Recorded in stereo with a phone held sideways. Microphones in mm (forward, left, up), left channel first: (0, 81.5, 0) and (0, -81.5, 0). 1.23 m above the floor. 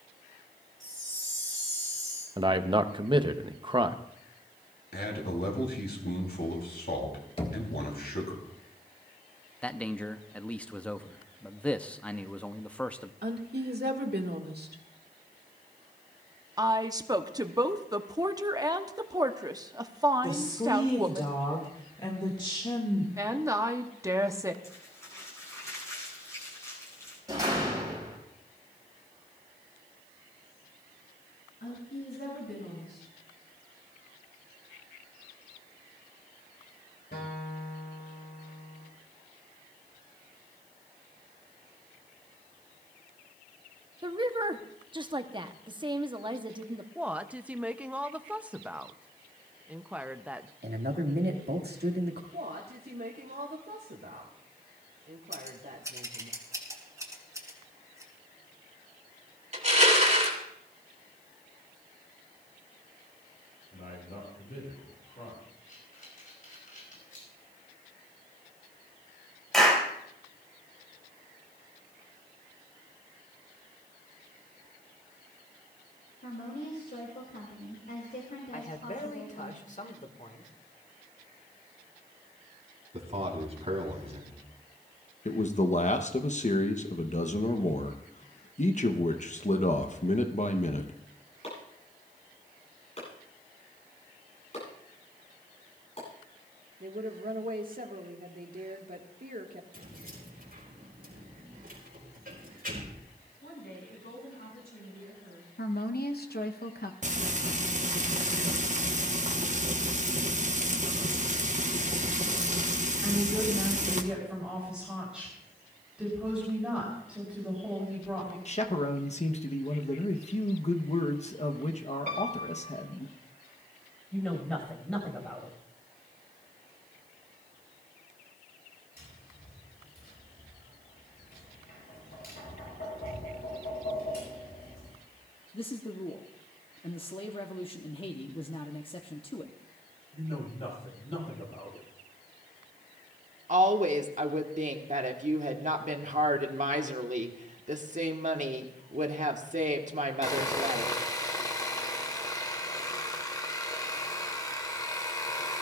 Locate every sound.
0.8 s a chime: 5° left (ahead or behind), 8.5 m
2.4 s a man speaking: 30° right (ahead or behind), 0.7 m
4.9 s a man speaking: 80° left, 3 m
7.4 s knocking: 35° left (ahead or behind), 1.5 m
9.6 s a man speaking: 10° left (ahead or behind), 0.6 m
13.2 s a woman speaking: 80° right, 1.8 m
16.6 s a woman speaking: 25° right (ahead or behind), 0.7 m
20.2 s a woman speaking: 30° left (ahead or behind), 1.9 m
23.2 s a woman speaking: 20° right (ahead or behind), 0.8 m
24.6 s crumpling: 15° left (ahead or behind), 9.5 m
27.3 s a door slam: 20° right (ahead or behind), 5 m
31.6 s a woman speaking: 75° left (ahead or behind), 7 m
37.1 s a guitar: 80° left, 4.5 m
44.0 s a woman speaking: 30° right (ahead or behind), 0.8 m
47.0 s a woman speaking: 10° right (ahead or behind), 0.6 m
50.6 s a man speaking: 85° right, 2.0 m
52.3 s a woman speaking: 75° right (ahead or behind), 2.0 m
55.3 s scissors: 20° right (ahead or behind), 1.9 m
59.5 s crushing: 45° right (ahead or behind), 2.5 m
63.7 s a man speaking: 60° left (ahead or behind), 9.5 m
65.7 s breathing: 55° left (ahead or behind), 5.5 m
69.5 s a clap: centre (ahead or behind), 5.5 m
76.2 s a woman speaking: 85° left, 2.5 m
78.5 s a man speaking: 45° left (ahead or behind), 1.6 m
82.9 s a man speaking: 40° right (ahead or behind), 3.5 m
85.2 s a man speaking: 45° left (ahead or behind), 0.8 m
91.4 s chopping: 40° left (ahead or behind), 9.5 m
96.8 s a woman speaking: 60° right (ahead or behind), 1.6 m
99.7 s keys jangling: 65° right (ahead or behind), 4 m
103.4 s a woman speaking: 85° left, 6 m
105.6 s a woman speaking: 70° left (ahead or behind), 0.8 m
107.0 s frying: 50° right (ahead or behind), 1.0 m
113.0 s a woman speaking: 5° right (ahead or behind), 8 m
118.5 s a man speaking: 45° left (ahead or behind), 0.9 m
122.1 s a piano: 50° right (ahead or behind), 4.5 m
124.1 s a man speaking: 5° left (ahead or behind), 5.5 m
129.0 s tapping: 75° left (ahead or behind), 8.5 m
135.5 s a man speaking: 35° left (ahead or behind), 0.9 m
140.1 s a man speaking: 40° left (ahead or behind), 6 m
143.5 s a woman speaking: 45° right (ahead or behind), 1.3 m
150.2 s sawing: 20° left (ahead or behind), 1.0 m